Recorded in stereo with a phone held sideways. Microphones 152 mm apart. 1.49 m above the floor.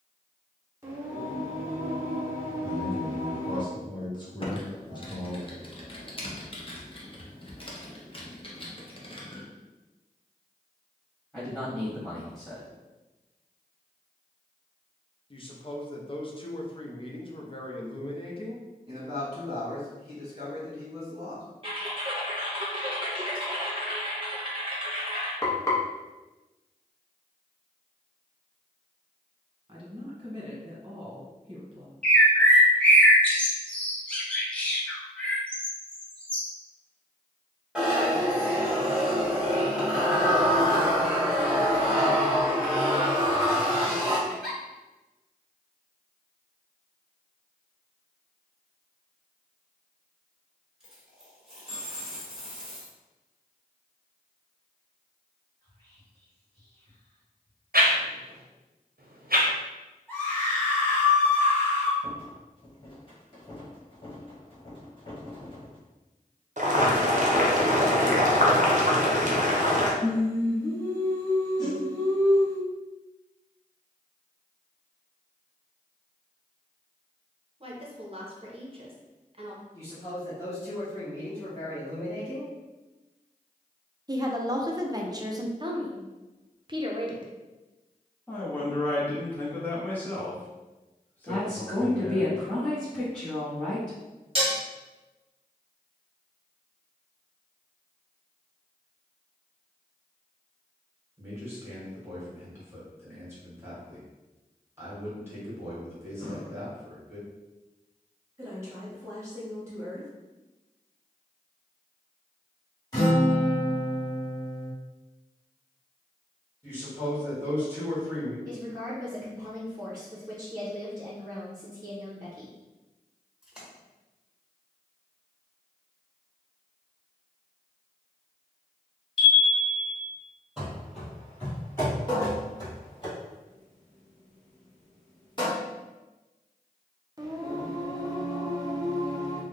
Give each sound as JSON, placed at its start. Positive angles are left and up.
{"t": 0.8, "sound": "singing", "side_deg": -20, "distance_m": 1.1}
{"t": 2.6, "sound": "a man speaking", "side_deg": 30, "distance_m": 1.3}
{"t": 4.4, "sound": "typing on a keyboard", "side_deg": 35, "distance_m": 0.7}
{"t": 11.3, "sound": "a man speaking", "side_deg": 5, "distance_m": 2.0}
{"t": 15.3, "sound": "a man speaking", "side_deg": 35, "distance_m": 0.6}
{"t": 18.9, "sound": "a man speaking", "side_deg": -30, "distance_m": 1.5}
{"t": 21.6, "sound": "typing on a keyboard", "side_deg": -35, "distance_m": 0.9}
{"t": 25.4, "sound": "frying", "side_deg": 20, "distance_m": 0.7}
{"t": 29.7, "sound": "a woman speaking", "side_deg": -30, "distance_m": 1.4}
{"t": 32.0, "sound": "a bird", "side_deg": 5, "distance_m": 0.7}
{"t": 37.8, "sound": "a zipper", "side_deg": -5, "distance_m": 1.5}
{"t": 44.3, "sound": "a giggle", "side_deg": 0, "distance_m": 1.0}
{"t": 50.8, "sound": "a dropped coin", "side_deg": -5, "distance_m": 1.5}
{"t": 55.6, "sound": "whispering", "side_deg": 20, "distance_m": 1.8}
{"t": 57.7, "sound": "a whoosh", "side_deg": -75, "distance_m": 0.6}
{"t": 60.1, "sound": "a scream", "side_deg": 15, "distance_m": 1.8}
{"t": 62.0, "sound": "a rattle", "side_deg": 35, "distance_m": 1.4}
{"t": 66.6, "sound": "boiling", "side_deg": -55, "distance_m": 0.7}
{"t": 70.0, "sound": "singing", "side_deg": 15, "distance_m": 0.8}
{"t": 71.6, "sound": "a whoosh", "side_deg": 25, "distance_m": 1.0}
{"t": 77.6, "sound": "a woman speaking", "side_deg": -40, "distance_m": 0.8}
{"t": 79.7, "sound": "a man speaking", "side_deg": 25, "distance_m": 1.6}
{"t": 84.1, "sound": "a woman speaking", "side_deg": -25, "distance_m": 0.5}
{"t": 85.6, "sound": "a woman speaking", "side_deg": -30, "distance_m": 0.6}
{"t": 88.3, "sound": "a man speaking", "side_deg": 10, "distance_m": 0.8}
{"t": 91.3, "sound": "a woman speaking", "side_deg": 5, "distance_m": 1.0}
{"t": 94.3, "sound": "dishes clattering", "side_deg": -40, "distance_m": 0.9}
{"t": 101.2, "sound": "a man speaking", "side_deg": -15, "distance_m": 1.8}
{"t": 106.2, "sound": "breathing", "side_deg": 20, "distance_m": 1.1}
{"t": 108.4, "sound": "a woman speaking", "side_deg": -20, "distance_m": 1.6}
{"t": 112.9, "sound": "a guitar", "side_deg": 25, "distance_m": 1.6}
{"t": 116.6, "sound": "a man speaking", "side_deg": -15, "distance_m": 1.8}
{"t": 118.5, "sound": "a woman speaking", "side_deg": -25, "distance_m": 0.7}
{"t": 123.4, "sound": "a splash", "side_deg": -5, "distance_m": 1.3}
{"t": 129.2, "sound": "a chime", "side_deg": 35, "distance_m": 1.9}
{"t": 130.6, "sound": "running footsteps", "side_deg": -5, "distance_m": 1.6}
{"t": 132.1, "sound": "a cupboard door", "side_deg": 30, "distance_m": 1.2}
{"t": 137.2, "sound": "singing", "side_deg": -25, "distance_m": 0.5}